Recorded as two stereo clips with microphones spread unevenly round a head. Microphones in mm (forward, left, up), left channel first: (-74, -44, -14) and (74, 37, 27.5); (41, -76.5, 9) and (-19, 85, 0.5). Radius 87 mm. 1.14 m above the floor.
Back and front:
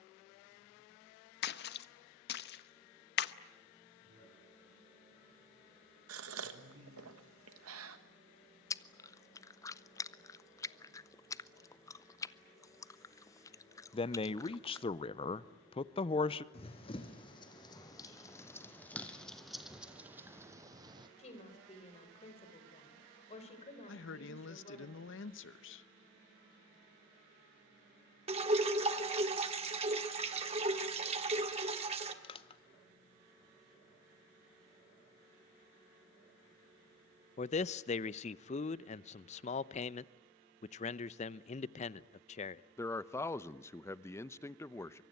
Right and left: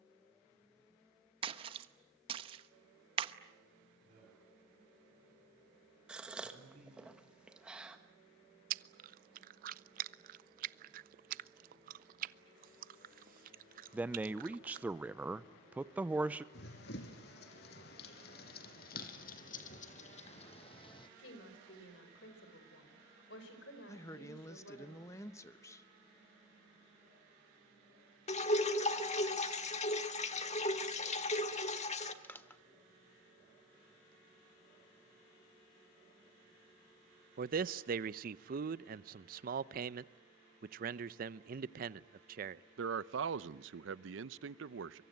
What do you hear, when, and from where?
1.4 s a splash: 175° left, 0.8 m
4.0 s a man speaking: 55° left, 8.5 m
6.1 s a gasp: 25° left, 1.6 m
8.7 s chewing: 145° left, 0.6 m
13.9 s a man speaking: 175° right, 0.6 m
16.5 s running footsteps: 90° right, 2.5 m; by 21.1 s 15° right, 1.8 m
21.2 s a woman speaking: 95° right, 4.5 m
23.9 s a man speaking: 145° right, 0.9 m
28.3 s dripping: 20° right, 1.4 m
32.2 s crushing: 115° right, 0.8 m
37.4 s a man speaking: 155° left, 0.6 m
42.8 s a man speaking: 135° left, 0.7 m